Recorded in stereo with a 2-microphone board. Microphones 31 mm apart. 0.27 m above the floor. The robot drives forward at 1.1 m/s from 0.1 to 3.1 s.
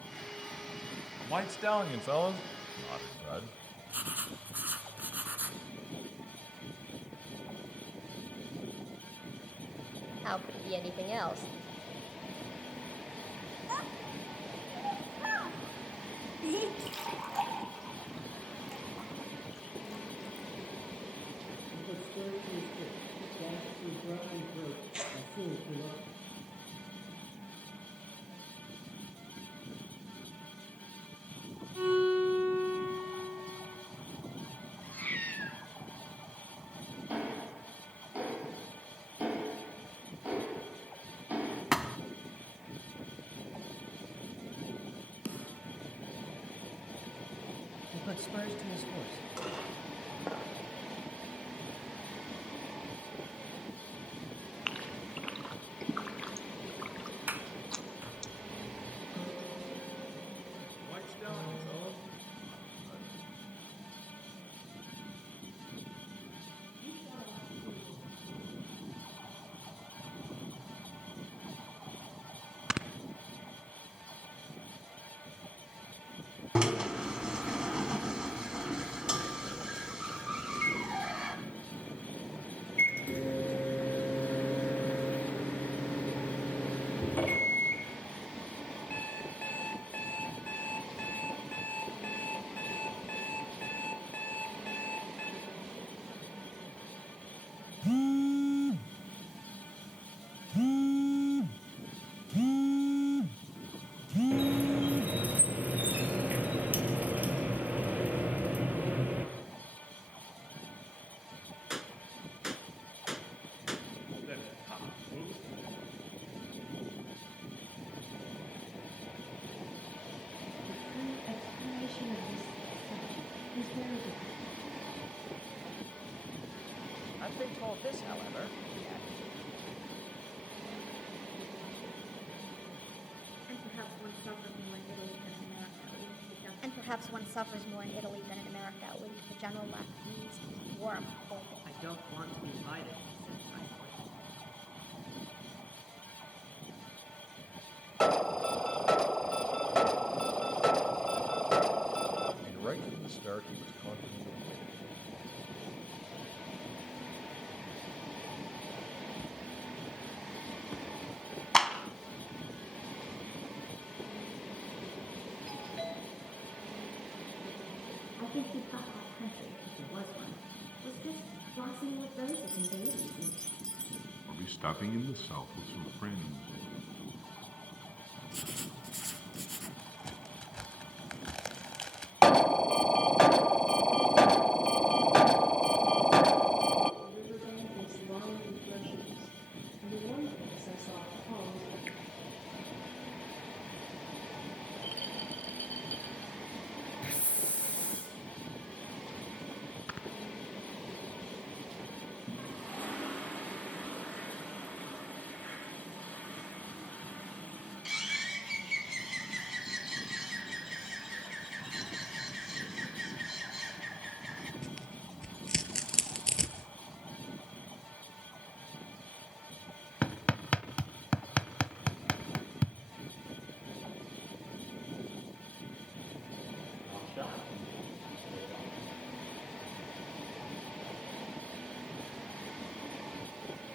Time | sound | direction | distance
1.2 | a man speaking | centre (ahead or behind) | 1.8 m
3.9 | writing | 65° right (ahead or behind) | 2.5 m
10.2 | a woman speaking | 20° right (ahead or behind) | 1.0 m
13.7 | a child speaking | 70° right (ahead or behind) | 1.8 m
16.8 | a splash | 5° left (ahead or behind) | 6.5 m
21.7 | a man speaking | 65° left (ahead or behind) | 6 m
24.9 | tearing paper | 30° right (ahead or behind) | 8.5 m
31.8 | a violin | 85° right | 6 m
34.8 | a cat meowing | 60° left (ahead or behind) | 2.5 m
37.1 | ticking | 55° right (ahead or behind) | 5.5 m
41.7 | a thud | 10° right (ahead or behind) | 0.7 m
45.2 | a snare drum | 55° left (ahead or behind) | 3 m
47.9 | a man speaking | 40° left (ahead or behind) | 1.8 m
49.4 | dishes clattering | 20° right (ahead or behind) | 9.5 m
54.7 | a gasp | 15° left (ahead or behind) | 2.5 m
57.3 | a sliding door | 75° right (ahead or behind) | 1.2 m
59.1 | a guitar | 30° left (ahead or behind) | 4 m
60.8 | a man speaking | centre (ahead or behind) | 4.5 m
66.8 | a woman speaking | 65° right (ahead or behind) | 8 m
72.7 | snoring | 20° right (ahead or behind) | 1.1 m
76.5 | a drill | 25° right (ahead or behind) | 3 m
80.5 | a microwave | 75° left (ahead or behind) | 3 m
87.0 | a cupboard door | 65° left (ahead or behind) | 10 m
88.9 | an alarm clock | 55° left (ahead or behind) | 4 m
97.8 | a phone buzzing | 10° right (ahead or behind) | 0.6 m
104.3 | a squeak | 60° right (ahead or behind) | 4 m
111.7 | a gunshot | 15° right (ahead or behind) | 1.5 m
114.3 | a man speaking | 25° right (ahead or behind) | 6 m
120.7 | a woman speaking | 25° left (ahead or behind) | 2.5 m
127.2 | a man speaking | 30° left (ahead or behind) | 1.1 m
133.5 | a woman speaking | 60° left (ahead or behind) | 4 m
136.6 | a woman speaking | 20° right (ahead or behind) | 1.4 m
141.7 | a man speaking | 60° right (ahead or behind) | 3.5 m
148.0 | an alarm | 15° left (ahead or behind) | 1.0 m
152.4 | a man speaking | 20° left (ahead or behind) | 1.4 m
159.2 | a thud | 75° left (ahead or behind) | 4.5 m
161.5 | a clap | 15° left (ahead or behind) | 1.8 m
165.5 | a doorbell | 5° right (ahead or behind) | 7 m
168.2 | a woman speaking | 70° left (ahead or behind) | 4 m
172.3 | keys jangling | 20° left (ahead or behind) | 0.7 m
174.3 | a man speaking | 45° left (ahead or behind) | 1.7 m
178.3 | writing | centre (ahead or behind) | 2.5 m
179.8 | a crack | 20° left (ahead or behind) | 1.4 m
182.2 | an alarm | 15° left (ahead or behind) | 1.1 m
187.0 | a woman speaking | 35° right (ahead or behind) | 6 m
191.9 | a finger snap | 55° left (ahead or behind) | 3.5 m
194.7 | a rattle | 70° left (ahead or behind) | 1.9 m
197.0 | a hiss | 45° left (ahead or behind) | 5 m
199.9 | snoring | 55° left (ahead or behind) | 2.0 m
202.3 | a toilet flushing | 60° left (ahead or behind) | 9.5 m
207.8 | a bird | 15° right (ahead or behind) | 2.5 m
214.6 | tearing paper | 20° left (ahead or behind) | 2.5 m
220.0 | hammering | 40° left (ahead or behind) | 1.0 m
226.9 | a man speaking | 55° right (ahead or behind) | 8.5 m